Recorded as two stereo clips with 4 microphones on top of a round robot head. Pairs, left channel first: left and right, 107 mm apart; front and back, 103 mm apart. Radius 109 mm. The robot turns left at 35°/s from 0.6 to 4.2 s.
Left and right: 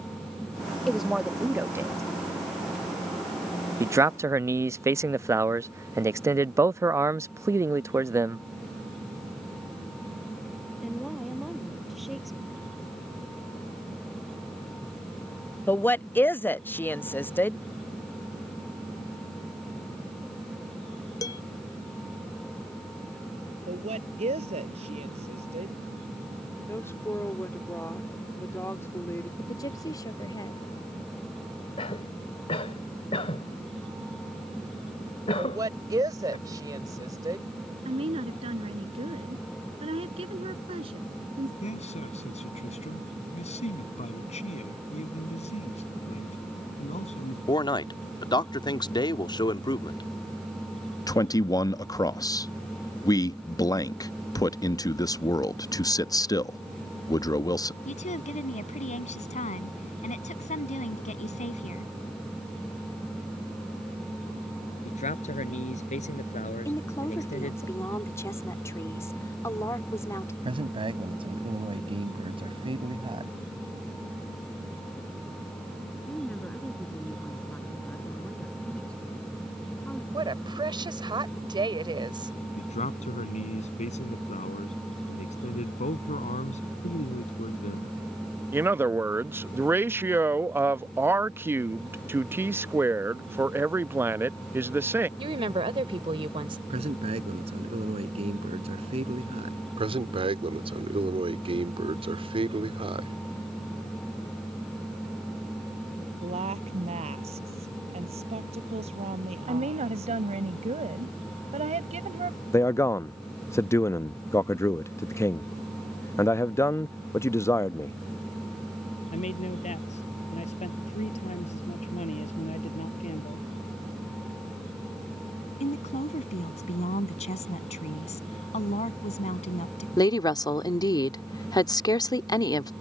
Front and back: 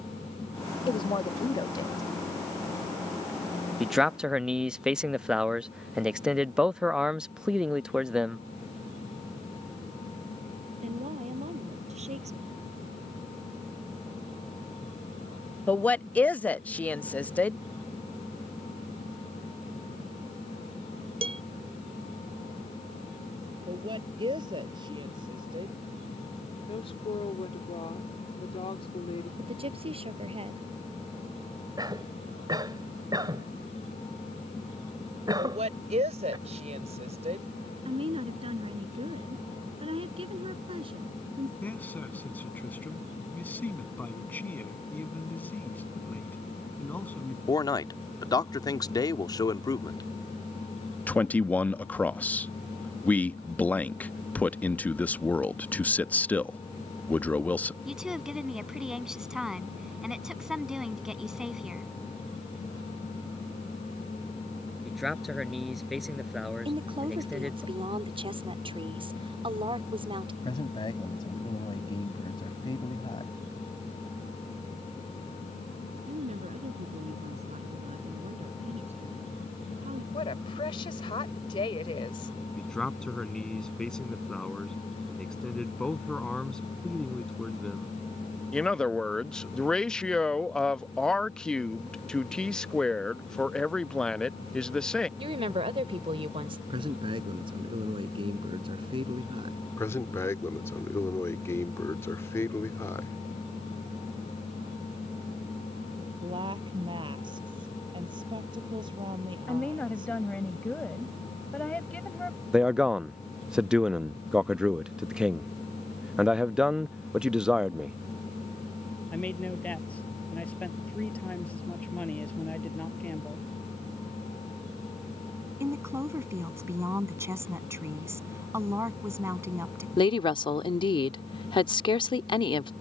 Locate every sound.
0.9 s a woman speaking: straight ahead; by 2.1 s 40° right
3.8 s a man speaking: 90° right; by 8.4 s 105° right
10.7 s a woman speaking: straight behind
15.7 s a woman speaking: 50° left
21.2 s dishes clattering: 150° left
23.7 s a woman speaking: 125° right
26.7 s a woman speaking: 25° left
29.4 s a woman speaking: 155° left
31.8 s a cough: 130° left
35.4 s a woman speaking: 155° right
37.9 s a woman speaking: 135° right
41.6 s a man speaking: 75° left
47.5 s a man speaking: 50° left
51.1 s a man speaking: 65° left
57.9 s a woman speaking: 95° left
64.8 s a man speaking: 95° left
66.7 s a woman speaking: 155° left
70.4 s a man speaking: 55° right
76.1 s a woman speaking: 170° left
80.1 s a woman speaking: 45° right
82.6 s a man speaking: 85° left
88.5 s a man speaking: 65° right
95.2 s a woman speaking: 135° right
96.7 s a man speaking: 130° right
99.8 s a man speaking: 65° right
106.2 s a woman speaking: 125° right
109.5 s a woman speaking: 80° right
112.5 s a man speaking: 105° left
119.1 s a man speaking: 80° left
125.6 s a woman speaking: 115° left
130.0 s a woman speaking: 40° left